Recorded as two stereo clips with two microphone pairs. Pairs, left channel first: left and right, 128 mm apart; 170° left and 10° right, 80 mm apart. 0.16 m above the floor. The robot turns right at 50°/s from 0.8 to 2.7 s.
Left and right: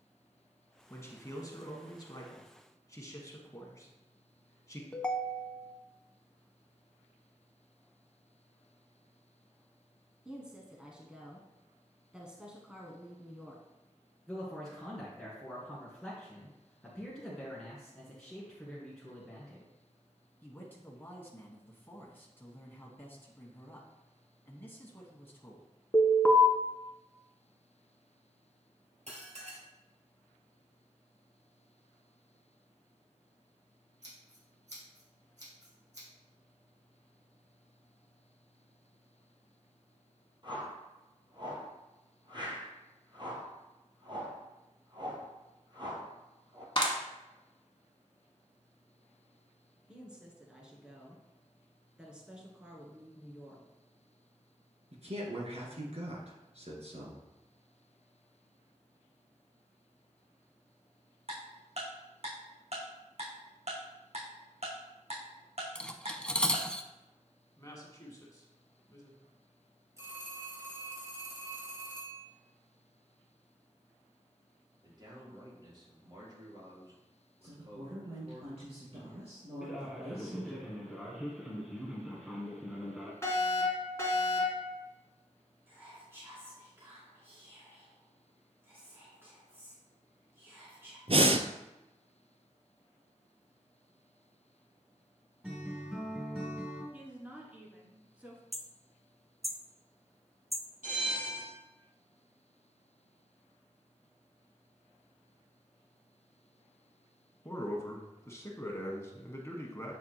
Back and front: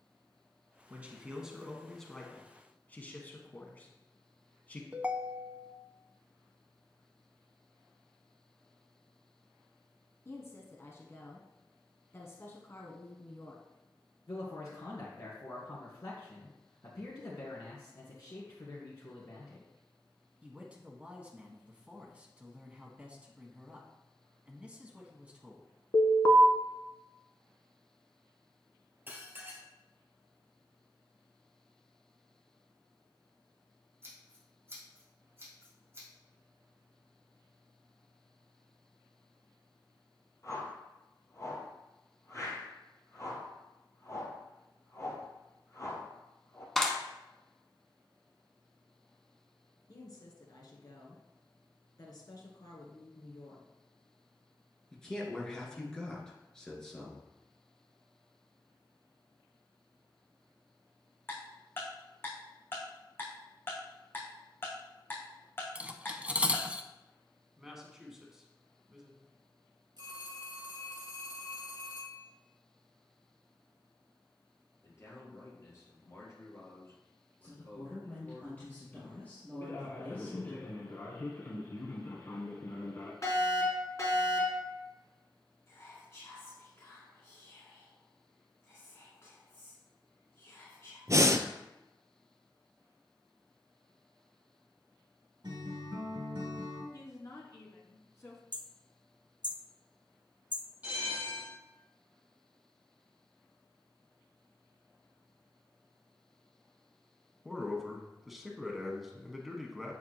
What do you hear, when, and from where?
0.9 s a man speaking: 35° left, 1.3 m; by 4.8 s 125° left, 1.3 m
4.9 s a ringtone: 15° left, 0.5 m
10.2 s a woman speaking: 165° right, 1.2 m
14.3 s a man speaking: 175° left, 1.9 m
20.4 s a man speaking: 40° left, 1.2 m
25.9 s an alarm: 155° left, 1.0 m
29.1 s dishes clattering: 75° right, 2 m
34.0 s scissors: 65° right, 3.5 m
40.4 s a whoosh: 140° right, 1.6 m
46.8 s a clap: 90° left, 1.2 m
49.9 s a woman speaking: 170° right, 2.0 m
54.9 s a man speaking: 110° right, 2 m
61.3 s ticking: 125° right, 2.5 m
65.8 s cutlery clinking: 15° left, 0.6 m
67.6 s a woman speaking: 70° left, 1.7 m
70.0 s a phone ringing: 25° right, 2.5 m
74.8 s a man speaking: 145° right, 3.5 m
77.4 s a woman speaking: 125° right, 2.5 m
79.6 s a man speaking: 175° right, 1.3 m
83.2 s a fire alarm: 150° left, 3 m
85.7 s whispering: 155° right, 2.5 m
91.1 s breathing: 55° right, 0.6 m
95.4 s a guitar: 10° right, 3.5 m
96.9 s a woman speaking: 165° right, 2.5 m
98.5 s hammering: 5° right, 0.9 m
100.8 s a bell: 80° right, 3 m
107.5 s a man speaking: 75° left, 1.2 m